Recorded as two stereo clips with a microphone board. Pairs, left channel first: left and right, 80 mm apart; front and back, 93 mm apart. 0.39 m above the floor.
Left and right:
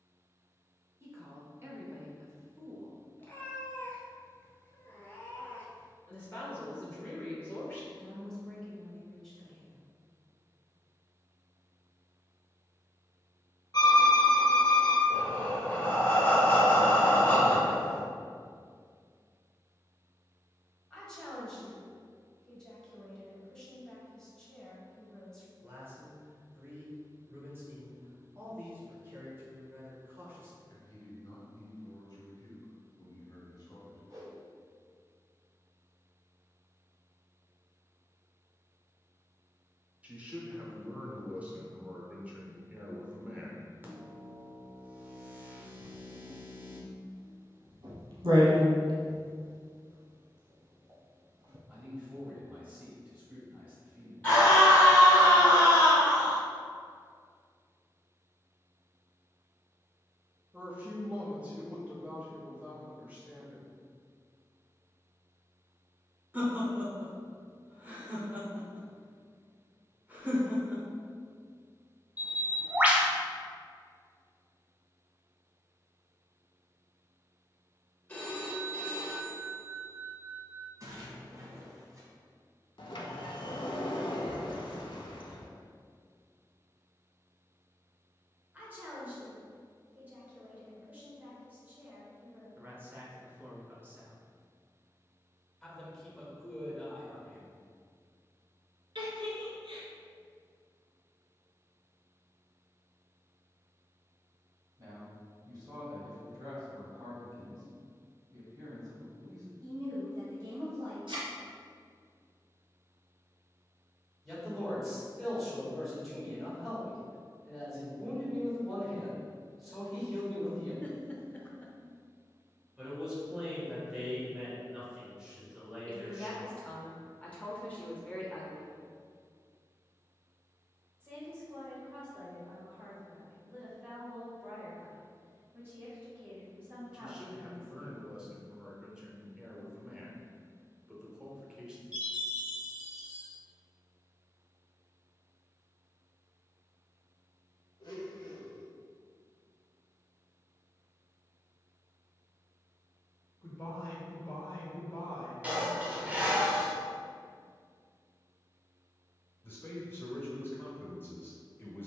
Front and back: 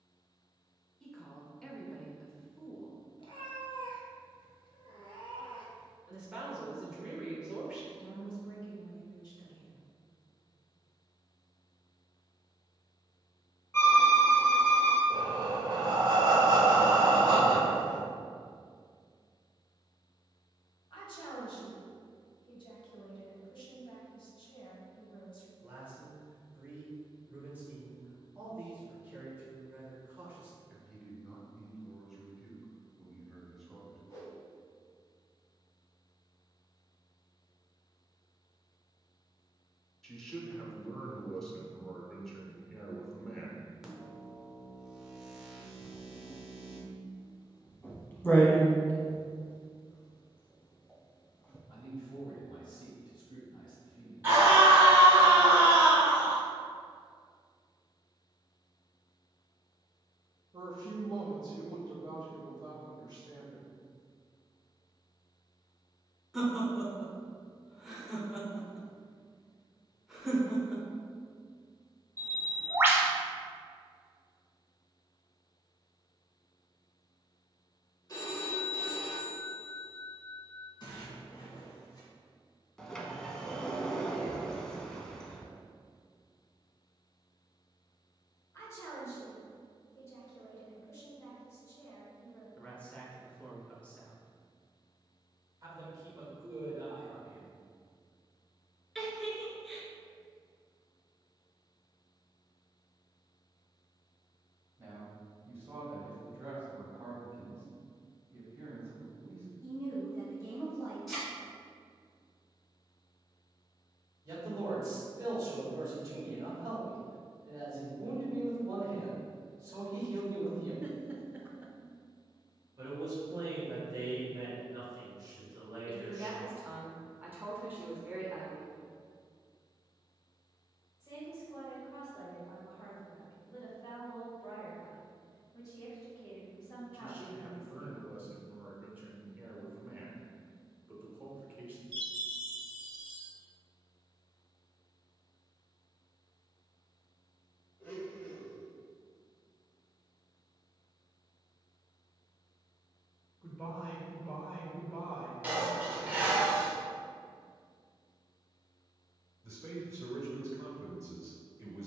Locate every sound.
1.0 s a woman speaking: 80° right, 0.9 m
3.2 s a cat meowing: 25° left, 0.9 m
6.1 s a woman speaking: 110° left, 1.0 m
7.9 s a woman speaking: 5° left, 2.0 m
13.7 s a violin: 60° left, 0.7 m
15.1 s breathing: 155° left, 0.7 m
20.9 s a woman speaking: 10° left, 1.6 m
25.6 s a man speaking: 125° right, 1.3 m
30.7 s a man speaking: 90° left, 1.2 m
34.1 s a whoosh: 50° right, 1.2 m
40.0 s a man speaking: 75° right, 0.8 m
43.8 s a microwave: 105° right, 0.7 m
45.8 s writing: 70° right, 0.9 m
51.7 s a man speaking: 25° right, 1.8 m
54.2 s a scream: 140° left, 1.4 m
60.5 s a woman speaking: 155° right, 1.3 m
66.3 s laughter: 100° right, 0.9 m
72.2 s a bird: 140° right, 0.5 m
78.1 s a phone ringing: 25° left, 1.1 m
80.8 s a splash: 40° right, 1.3 m
82.8 s a sliding door: 80° left, 0.5 m
88.5 s a woman speaking: 35° right, 1.4 m
92.6 s a man speaking: 60° right, 1.0 m
95.6 s a man speaking: 170° left, 1.0 m
99.0 s a giggle: 90° right, 1.0 m
104.8 s a man speaking: 120° right, 2.0 m
109.6 s a woman speaking: 125° right, 1.8 m
111.1 s a thud: 90° right, 1.8 m
114.2 s a man speaking: straight behind, 1.6 m
120.8 s a giggle: 135° left, 0.5 m
122.8 s a man speaking: 165° right, 1.5 m
125.9 s a woman speaking: 145° left, 0.8 m
131.0 s a woman speaking: 35° right, 1.8 m
136.9 s a man speaking: 150° right, 0.8 m
141.9 s a chime: 165° right, 1.5 m
147.8 s a blender: 70° left, 0.9 m
153.4 s a man speaking: 75° left, 1.1 m
155.4 s dishes clattering: 130° right, 0.8 m
159.4 s a man speaking: 140° left, 1.5 m